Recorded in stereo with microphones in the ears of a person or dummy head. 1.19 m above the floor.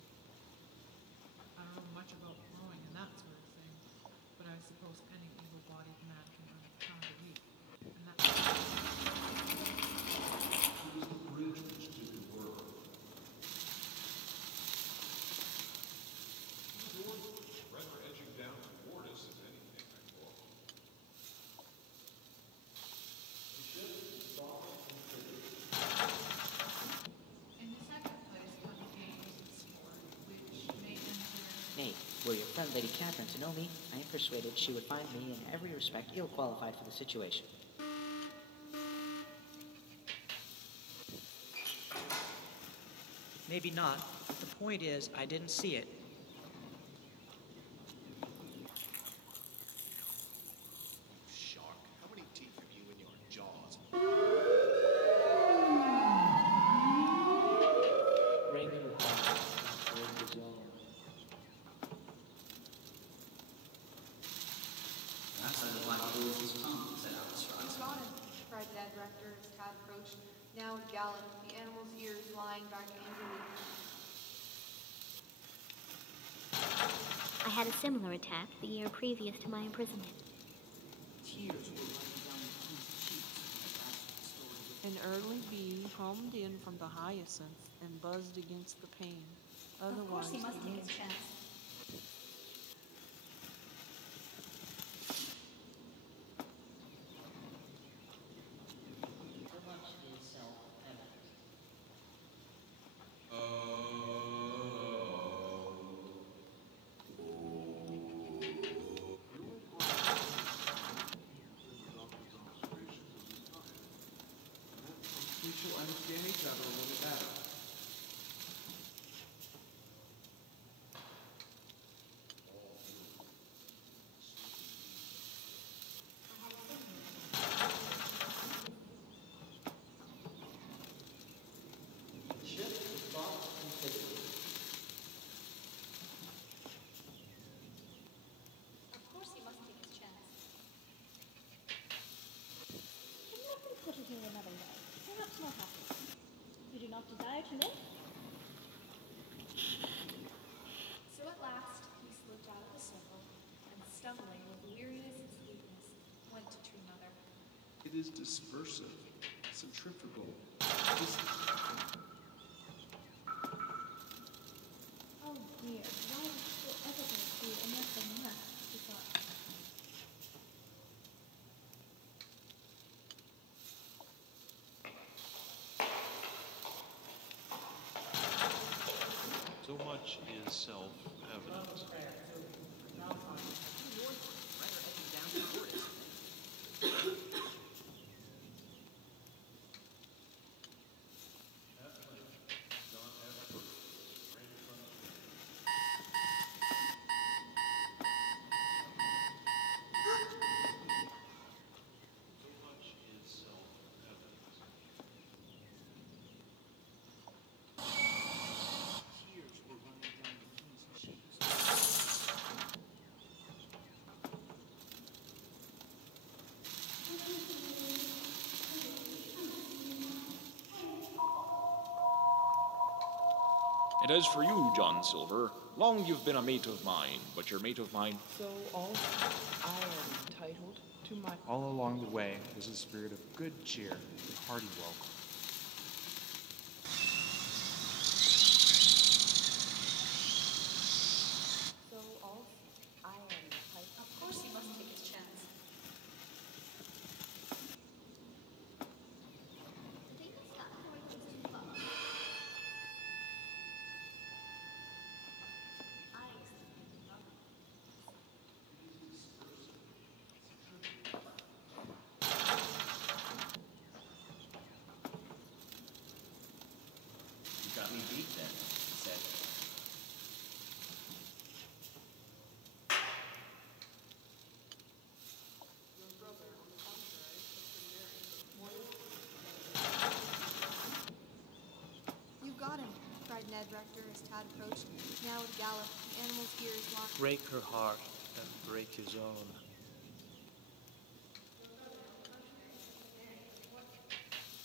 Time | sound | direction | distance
1.6 | a woman speaking | 75° right (ahead or behind) | 1.1 m
8.2 | crumpling | 50° left (ahead or behind) | 3 m
10.8 | a man speaking | 65° right (ahead or behind) | 5.5 m
16.7 | a man speaking | 45° left (ahead or behind) | 5.5 m
23.5 | a man speaking | 55° right (ahead or behind) | 5 m
27.6 | a woman speaking | 80° right | 8 m
31.8 | a man speaking | 30° left (ahead or behind) | 1.2 m
37.8 | an alarm | 80° left | 1.8 m
41.5 | a door slam | 15° left (ahead or behind) | 2 m
43.5 | a man speaking | 55° left (ahead or behind) | 0.8 m
48.4 | chewing | 15° left (ahead or behind) | 0.8 m
51.1 | a man speaking | 50° right (ahead or behind) | 1.6 m
53.9 | a siren | 80° right | 5 m
58.5 | a man speaking | 45° left (ahead or behind) | 5 m
65.3 | a man speaking | 55° right (ahead or behind) | 6 m
67.6 | a woman speaking | centre (ahead or behind) | 3.5 m
73.0 | a whoosh | centre (ahead or behind) | 1.9 m
77.4 | a woman speaking | 15° left (ahead or behind) | 0.5 m
81.2 | a man speaking | 70° left (ahead or behind) | 3.5 m
84.8 | a woman speaking | 80° right | 0.5 m
89.9 | a woman speaking | 35° left (ahead or behind) | 2.5 m
95.0 | tearing paper | 75° right (ahead or behind) | 6 m
99.5 | a man speaking | 35° right (ahead or behind) | 2.5 m
103.3 | singing | 50° right (ahead or behind) | 0.5 m
109.3 | a man speaking | 5° left (ahead or behind) | 4.5 m
115.4 | a woman speaking | 60° left (ahead or behind) | 1.3 m
120.9 | a gunshot | 10° right (ahead or behind) | 6 m
122.4 | a man speaking | 70° right (ahead or behind) | 3.5 m
126.3 | a woman speaking | 65° right (ahead or behind) | 3.5 m
132.4 | a man speaking | 5° right (ahead or behind) | 6 m
138.9 | a woman speaking | 35° left (ahead or behind) | 5 m
143.3 | a woman speaking | 30° left (ahead or behind) | 0.6 m
147.6 | writing | 10° right (ahead or behind) | 1.0 m
151.1 | a woman speaking | 45° left (ahead or behind) | 2.5 m
157.8 | a man speaking | 70° left (ahead or behind) | 2 m
161.3 | knocking | 55° right (ahead or behind) | 9.5 m
165.2 | a woman speaking | 25° left (ahead or behind) | 1.8 m
169.2 | tapping | 45° left (ahead or behind) | 0.6 m
174.8 | footsteps | 45° left (ahead or behind) | 3 m
179.6 | a man speaking | centre (ahead or behind) | 0.6 m
181.3 | a man speaking | 40° right (ahead or behind) | 4.5 m
183.8 | a man speaking | 75° left (ahead or behind) | 1.2 m
185.3 | a cough | 15° right (ahead or behind) | 0.9 m
191.8 | a man speaking | 15° left (ahead or behind) | 5 m
195.7 | an alarm clock | 45° right (ahead or behind) | 0.5 m
200.0 | a gasp | 85° left | 1.9 m
202.4 | a man speaking | 50° right (ahead or behind) | 4 m
207.8 | a bird | 20° right (ahead or behind) | 0.9 m
209.1 | a man speaking | 15° right (ahead or behind) | 3 m
211.5 | a rattle | 75° left (ahead or behind) | 4 m
217.0 | a woman speaking | 65° right (ahead or behind) | 8.5 m
221.2 | an alarm | 70° left (ahead or behind) | 5 m
224.0 | a man speaking | 35° right (ahead or behind) | 0.6 m
228.3 | a woman speaking | 10° right (ahead or behind) | 1.0 m
231.5 | a man speaking | 5° left (ahead or behind) | 0.6 m
236.8 | a bird | 55° right (ahead or behind) | 0.8 m
241.8 | a woman speaking | 20° right (ahead or behind) | 1.2 m
244.0 | a woman speaking | 65° right (ahead or behind) | 5.5 m
250.1 | a woman speaking | 80° left | 2.5 m
251.7 | a violin | 70° right (ahead or behind) | 6.5 m
256.1 | a woman speaking | 55° left (ahead or behind) | 2.5 m
258.7 | a man speaking | 15° right (ahead or behind) | 10 m
261.1 | footsteps | 25° left (ahead or behind) | 1.9 m
267.6 | a man speaking | 55° right (ahead or behind) | 2 m
272.9 | a clap | 65° left (ahead or behind) | 2 m
275.9 | a woman speaking | 10° right (ahead or behind) | 3.5 m
278.4 | a man speaking | 40° left (ahead or behind) | 9.5 m
282.4 | a woman speaking | 15° right (ahead or behind) | 0.7 m
287.2 | a man speaking | 85° right | 0.6 m
291.6 | a woman speaking | 60° right (ahead or behind) | 8.5 m